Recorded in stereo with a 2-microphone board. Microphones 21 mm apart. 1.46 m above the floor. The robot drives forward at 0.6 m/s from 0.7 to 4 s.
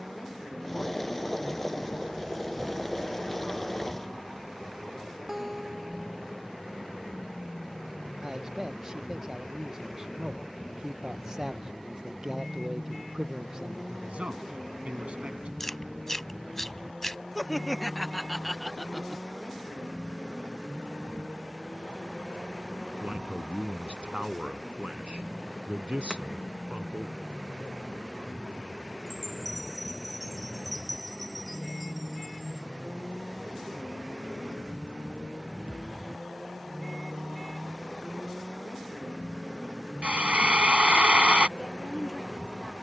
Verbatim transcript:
I expect she thinks I am using snow to keep off savages that galloped away to the quivering sunlight. So, in respect to the like a ruined tower of flesh, the Disson crumpled.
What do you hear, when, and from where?
5.3 s a guitar: 15° right (ahead or behind)
8.2 s a man speaking: 30° right (ahead or behind)
13.9 s a man speaking: 90° right
15.6 s chewing: 20° left (ahead or behind)
17.4 s laughter: centre (ahead or behind)
23.0 s a man speaking: 65° right (ahead or behind)
26.1 s chopping: 15° right (ahead or behind)
29.1 s a chime: 10° right (ahead or behind)
35.7 s a thud: 85° right
40.0 s a drill: 80° right
41.6 s a woman speaking: 25° right (ahead or behind)